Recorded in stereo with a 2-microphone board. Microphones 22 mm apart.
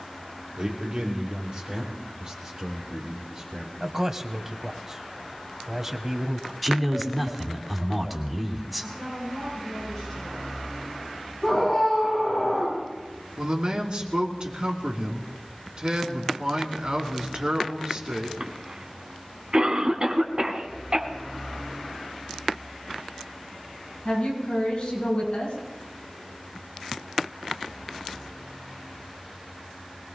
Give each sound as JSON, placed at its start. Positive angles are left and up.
{"t": 0.6, "sound": "a man speaking", "side_deg": -40, "distance_m": 4.5}
{"t": 3.8, "sound": "a man speaking", "side_deg": -20, "distance_m": 1.0}
{"t": 6.6, "sound": "a man speaking", "side_deg": 0, "distance_m": 2.0}
{"t": 8.8, "sound": "a woman speaking", "side_deg": 20, "distance_m": 5.5}
{"t": 11.4, "sound": "a scream", "side_deg": 5, "distance_m": 9.5}
{"t": 13.4, "sound": "a man speaking", "side_deg": -45, "distance_m": 2.5}
{"t": 18.4, "sound": "a cough", "side_deg": -45, "distance_m": 2.0}
{"t": 24.1, "sound": "a woman speaking", "side_deg": 45, "distance_m": 7.5}